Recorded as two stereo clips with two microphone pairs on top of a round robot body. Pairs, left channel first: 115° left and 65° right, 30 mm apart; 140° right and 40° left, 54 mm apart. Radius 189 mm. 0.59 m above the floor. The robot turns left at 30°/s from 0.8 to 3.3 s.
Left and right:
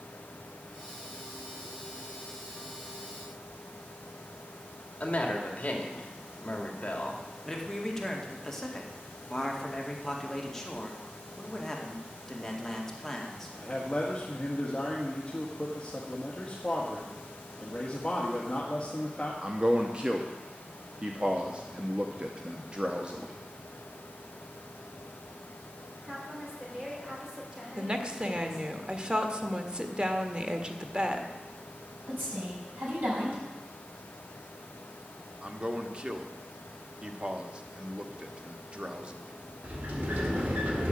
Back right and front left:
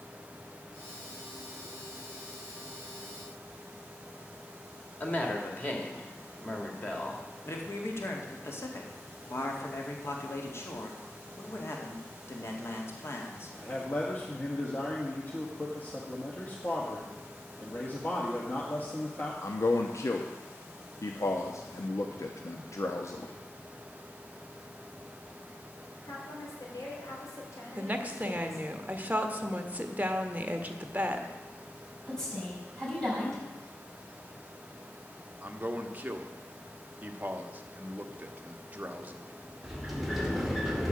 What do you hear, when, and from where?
5.0 s a woman speaking: 160° left, 2.5 m
7.5 s a man speaking: 170° right, 2 m
13.6 s a man speaking: 170° left, 2.0 m
19.4 s a man speaking: 125° right, 1.1 m
26.0 s a woman speaking: 140° right, 3.5 m
27.8 s a woman speaking: 10° right, 1.6 m
32.1 s a woman speaking: 60° right, 5 m
35.4 s a man speaking: 10° right, 1.4 m
39.6 s a sliding door: 45° right, 2 m